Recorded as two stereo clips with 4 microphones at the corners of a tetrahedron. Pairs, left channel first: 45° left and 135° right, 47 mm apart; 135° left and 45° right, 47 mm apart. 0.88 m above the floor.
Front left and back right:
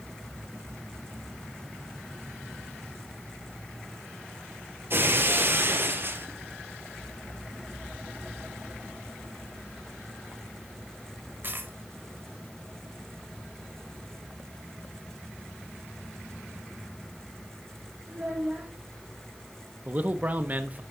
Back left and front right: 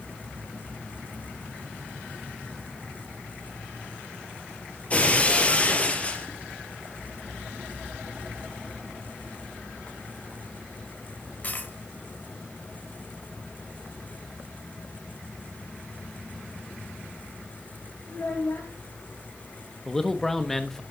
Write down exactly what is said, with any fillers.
A little brown man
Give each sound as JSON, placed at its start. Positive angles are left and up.
{"t": 4.9, "sound": "breaking glass", "azimuth_deg": -165, "distance_m": 2.0}
{"t": 11.4, "sound": "a dropped coin", "azimuth_deg": -175, "distance_m": 1.3}
{"t": 18.1, "sound": "a child speaking", "azimuth_deg": 165, "distance_m": 3.0}
{"t": 19.9, "sound": "a man speaking", "azimuth_deg": -150, "distance_m": 0.9}